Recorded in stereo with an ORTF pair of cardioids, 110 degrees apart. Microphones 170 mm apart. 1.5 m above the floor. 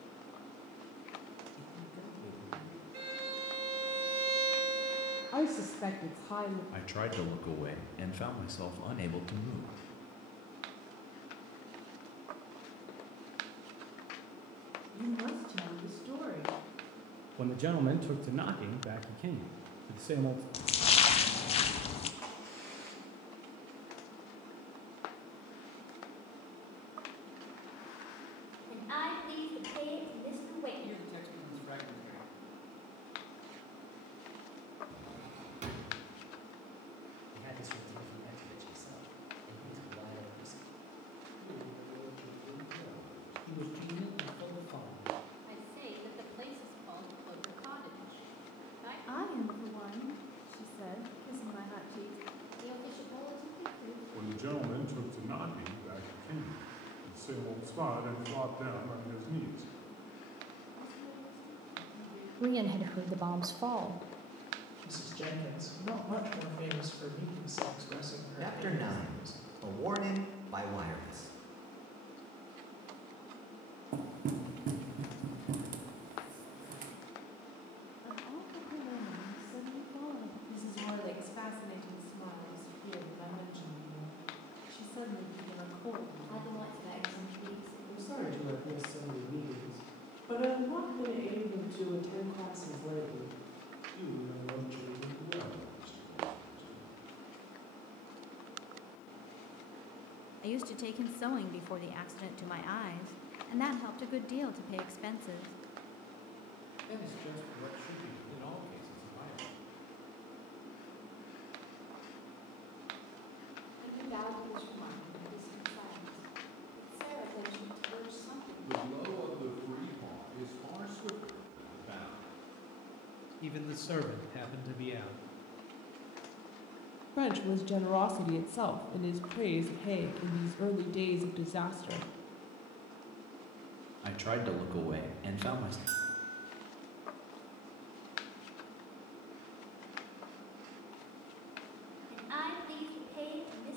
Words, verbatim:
I suspect it's highly... I tried to look away and found myself unable to move. You must tell the story. When the gentleman took to knocking, back he came. To the same old... Can I please the pay to Mister Wayne? Here's the text from the secretary. You had this routine from Petrovich himself, and he was wide at risk. He was genial and full of fun. I say that the place is called Clover Cottage. I, I am for one, she said, kissing my hot cheek. The official bulletin concludes. When the gentleman took to knocking, back he came. The same old spot and flopped down on his knees. Rian had heard the bombs fall. Missus Jenkins, not much more famous for meekness expressing her... Chapter nine. A warning by wireless. Missus Morlake's fascinating smile disappeared when I mentioned you. She suddenly began a cold. I'd like to make some please. I'm sorry to have missed so many meetings, but I've not been able to attend classes lately. You know what you're doing well, Mister I used to take in sewing before the accident to my eyes, and that helped a good deal to pay expenses. That is just what should be in all cases of Ireland. I do doubt it was remarkable in distant silence. Sarah said she told something. The blow of the free paw is far swifter than the bound. Even the servant happened to be out. French was generosity itself, and his praise of Haig in these early days of disaster. I tried to look away and found myself. Can I please pay to Mister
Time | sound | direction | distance
1.6 | a woman speaking | 65° left | 1.7 m
2.9 | a violin | 35° right | 2.0 m
5.3 | a woman speaking | 20° left | 0.6 m
6.7 | a man speaking | 55° left | 0.9 m
14.9 | a woman speaking | 5° right | 1.6 m
17.4 | a man speaking | 55° right | 0.6 m
20.5 | a splash | 35° left | 0.6 m
22.2 | a crack | 15° left | 2 m
28.7 | a woman speaking | 15° left | 4 m
30.8 | a man speaking | 35° left | 2 m
34.9 | a drawer | 45° right | 1.8 m
37.3 | a man speaking | 20° right | 2.5 m
41.4 | a man speaking | 50° left | 2.5 m
43.5 | a man speaking | 65° left | 1.5 m
45.5 | a woman speaking | 15° right | 2 m
49.1 | a woman speaking | 10° left | 1.5 m
52.6 | a woman speaking | 25° left | 1.2 m
54.1 | a man speaking | 15° right | 1.8 m
60.8 | a woman speaking | 70° left | 2 m
62.4 | a woman speaking | 25° right | 0.7 m
64.8 | a woman speaking | 5° left | 2.5 m
68.4 | a man speaking | 20° right | 2.0 m
73.9 | knocking | 55° right | 1.0 m
78.0 | a woman speaking | 25° left | 1.0 m
80.5 | a woman speaking | 30° left | 2.5 m
86.3 | a woman speaking | 20° left | 3 m
87.9 | a woman speaking | 35° left | 4 m
93.9 | a man speaking | 30° left | 4.5 m
100.4 | a woman speaking | 55° left | 0.6 m
106.9 | a man speaking | 55° left | 2 m
113.8 | a woman speaking | 35° left | 5 m
118.7 | a man speaking | 35° right | 1.7 m
123.4 | a man speaking | 60° left | 1.0 m
127.2 | a woman speaking | 35° left | 0.7 m
134.0 | a man speaking | 40° right | 1.2 m
135.9 | a bell | 45° right | 1.1 m
142.1 | a woman speaking | 15° right | 2.5 m